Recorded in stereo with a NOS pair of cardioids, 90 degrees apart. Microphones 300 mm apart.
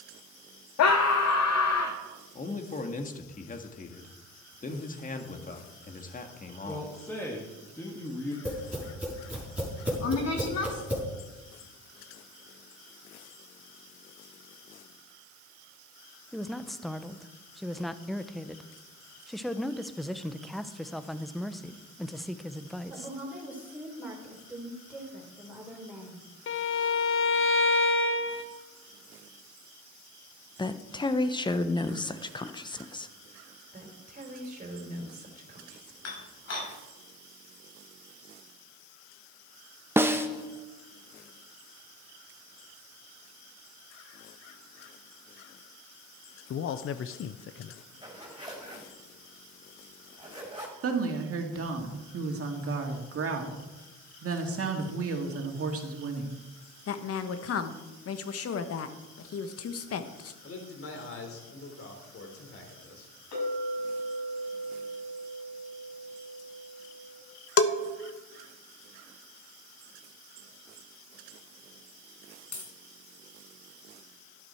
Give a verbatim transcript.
Only for an instant he hesitated. Then his hand went up, and his hat came off. Well, say, didn't you read... Onegaishimasu. She was not startled. She was not irritated. She showed no disposition to cast herself on his mercy and to seek his advice. But Mohamed was soon marked as being different from other men. But Terry showed no such consciousness. But Terry showed no such consciousness. The walls never seemed thick enough. Suddenly I heard Don, who was on guard, growl. Then a sound of wheels and a horse's whinny. That man would come. Wrench was sure of that, but he was too spent. I lifted my eyes and looked off towards the packages.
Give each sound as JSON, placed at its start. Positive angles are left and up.
{"t": 0.8, "sound": "a scream", "azimuth_deg": 70, "distance_m": 0.8}
{"t": 2.4, "sound": "a man speaking", "azimuth_deg": 30, "distance_m": 1.9}
{"t": 6.7, "sound": "a man speaking", "azimuth_deg": 10, "distance_m": 2.5}
{"t": 8.4, "sound": "tapping", "azimuth_deg": -5, "distance_m": 5.5}
{"t": 10.0, "sound": "a woman speaking", "azimuth_deg": 60, "distance_m": 3.0}
{"t": 16.3, "sound": "a woman speaking", "azimuth_deg": 0, "distance_m": 0.9}
{"t": 22.9, "sound": "a woman speaking", "azimuth_deg": -5, "distance_m": 4.5}
{"t": 26.5, "sound": "a violin", "azimuth_deg": 45, "distance_m": 0.9}
{"t": 30.6, "sound": "a woman speaking", "azimuth_deg": 15, "distance_m": 0.9}
{"t": 33.7, "sound": "a woman speaking", "azimuth_deg": -30, "distance_m": 4.0}
{"t": 36.0, "sound": "dishes clattering", "azimuth_deg": 60, "distance_m": 5.5}
{"t": 40.0, "sound": "a snare drum", "azimuth_deg": -10, "distance_m": 1.0}
{"t": 46.5, "sound": "a man speaking", "azimuth_deg": 50, "distance_m": 0.6}
{"t": 48.0, "sound": "a zipper", "azimuth_deg": -15, "distance_m": 5.0}
{"t": 50.8, "sound": "a woman speaking", "azimuth_deg": -50, "distance_m": 2.5}
{"t": 56.9, "sound": "a woman speaking", "azimuth_deg": 55, "distance_m": 1.3}
{"t": 60.4, "sound": "a man speaking", "azimuth_deg": 50, "distance_m": 4.0}
{"t": 63.3, "sound": "a clink", "azimuth_deg": 70, "distance_m": 7.5}
{"t": 67.6, "sound": "a bell", "azimuth_deg": 55, "distance_m": 1.1}
{"t": 72.5, "sound": "a dropped coin", "azimuth_deg": 60, "distance_m": 3.5}